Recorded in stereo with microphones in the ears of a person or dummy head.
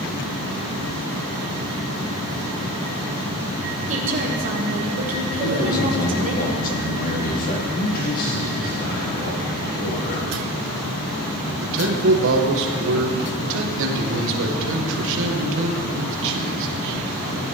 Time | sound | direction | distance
3.9 | a woman speaking | 40° right (ahead or behind) | 1.7 m
5.4 | a man speaking | 50° left (ahead or behind) | 2 m
7.7 | a man speaking | 55° left (ahead or behind) | 1.6 m
11.6 | a man speaking | 65° right (ahead or behind) | 1.7 m